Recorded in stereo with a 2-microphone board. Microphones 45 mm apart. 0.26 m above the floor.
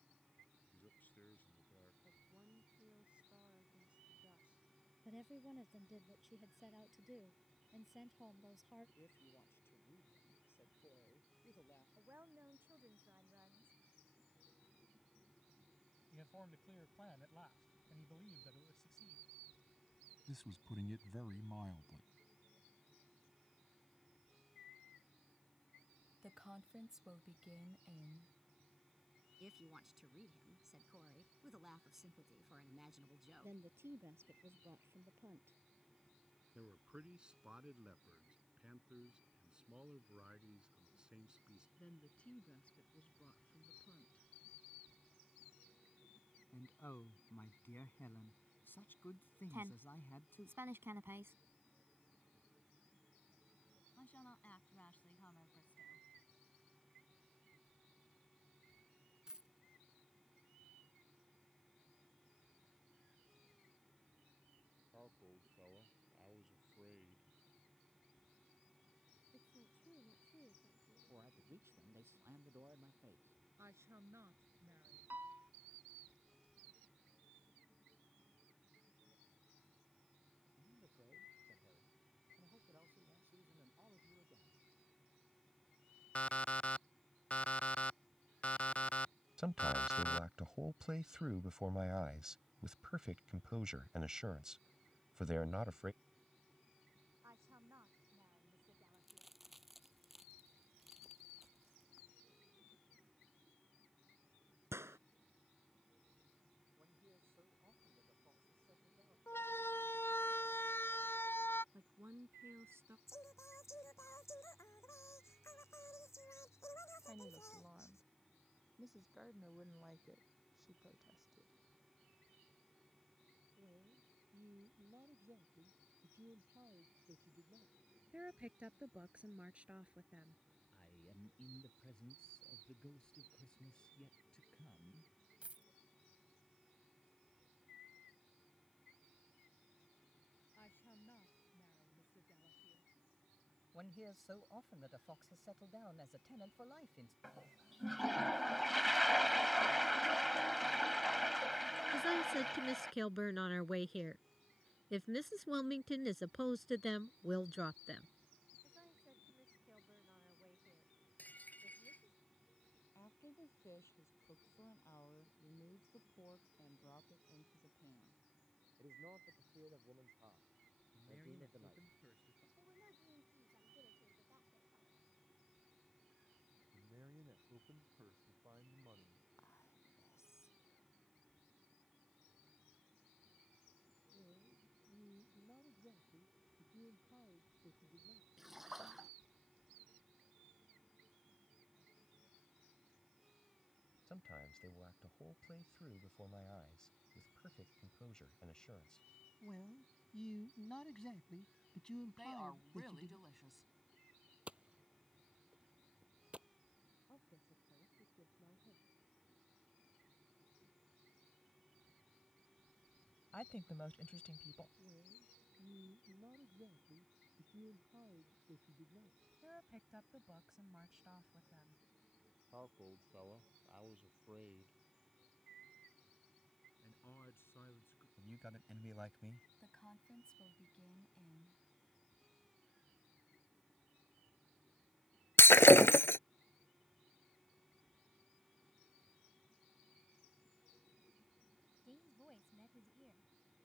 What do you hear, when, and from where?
0.7 s a man speaking: 40° left (ahead or behind)
2.0 s a woman speaking: 25° right (ahead or behind)
5.0 s a woman speaking: 5° right (ahead or behind)
9.0 s a woman speaking: 55° left (ahead or behind)
12.0 s a woman speaking: 45° right (ahead or behind)
16.1 s a man speaking: 10° left (ahead or behind)
20.3 s a man speaking: centre (ahead or behind)
26.2 s a woman speaking: 15° right (ahead or behind)
29.4 s a woman speaking: 10° right (ahead or behind)
33.4 s a woman speaking: 65° right (ahead or behind)
36.5 s a man speaking: 20° right (ahead or behind)
41.8 s a woman speaking: 30° left (ahead or behind)
46.5 s a man speaking: 45° left (ahead or behind)
49.5 s a woman speaking: 60° right (ahead or behind)
54.0 s a woman speaking: 35° left (ahead or behind)
59.3 s a dropped coin: 15° right (ahead or behind)
64.9 s a man speaking: 10° right (ahead or behind)
69.3 s a woman speaking: 40° left (ahead or behind)
71.1 s a man speaking: 65° right (ahead or behind)
73.6 s a woman speaking: 75° right (ahead or behind)
75.1 s a piano: 50° right (ahead or behind)
80.6 s a man speaking: 45° right (ahead or behind)
86.2 s an alarm clock: 30° left (ahead or behind)
89.4 s a man speaking: 15° right (ahead or behind)
97.2 s a woman speaking: 80° right
98.9 s a crack: 5° right (ahead or behind)
104.7 s a gunshot: 70° right (ahead or behind)
106.8 s a man speaking: 60° right (ahead or behind)
109.3 s a siren: 60° left (ahead or behind); by 111.6 s 55° left (ahead or behind)
111.7 s a woman speaking: 65° right (ahead or behind)
113.1 s singing: 85° left
117.0 s a woman speaking: 5° right (ahead or behind)
123.6 s a man speaking: 70° right (ahead or behind)
128.1 s a woman speaking: 25° right (ahead or behind)
130.7 s a man speaking: 15° left (ahead or behind)
135.4 s a dropped coin: 30° right (ahead or behind)
140.6 s a woman speaking: 45° left (ahead or behind)
143.7 s a man speaking: centre (ahead or behind)
147.2 s a toilet flushing: centre (ahead or behind)
151.9 s a woman speaking: centre (ahead or behind)
158.6 s a woman speaking: 15° right (ahead or behind)
161.2 s dishes clattering: 40° left (ahead or behind)
162.9 s a woman speaking: 80° left
168.8 s a man speaking: 85° right
170.9 s a man speaking: 10° left (ahead or behind)
172.6 s a woman speaking: 60° right (ahead or behind)
176.7 s a man speaking: 70° right (ahead or behind)
179.4 s whispering: 75° left (ahead or behind)
184.1 s a man speaking: 20° left (ahead or behind)
188.4 s a splash: 10° right (ahead or behind)
194.1 s a man speaking: 15° left (ahead or behind)
199.4 s a man speaking: 15° left (ahead or behind)
202.2 s a woman speaking: centre (ahead or behind)
204.5 s hammering: 30° right (ahead or behind)
207.1 s a woman speaking: 75° left (ahead or behind)
213.3 s a woman speaking: 25° left (ahead or behind)
214.8 s a man speaking: 75° right (ahead or behind)
219.4 s a woman speaking: 10° right (ahead or behind)
222.5 s a man speaking: 20° right (ahead or behind)
226.8 s a man speaking: 60° left (ahead or behind)
228.2 s a man speaking: 5° right (ahead or behind)
229.6 s a woman speaking: 20° left (ahead or behind)
235.4 s breaking glass: 60° left (ahead or behind)
241.8 s a woman speaking: 5° left (ahead or behind)